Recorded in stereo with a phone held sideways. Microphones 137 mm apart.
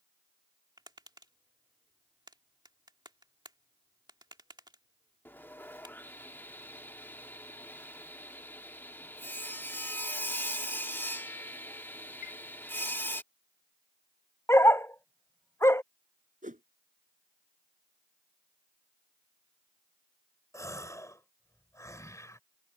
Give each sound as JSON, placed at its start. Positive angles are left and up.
{"t": 0.8, "sound": "tapping", "side_deg": -30}
{"t": 5.2, "sound": "sawing", "side_deg": 15}
{"t": 12.2, "sound": "a chime", "side_deg": 80}
{"t": 14.5, "sound": "a dog barking", "side_deg": 20}
{"t": 16.4, "sound": "a whoosh", "side_deg": -75}
{"t": 20.5, "sound": "a gasp", "side_deg": 20}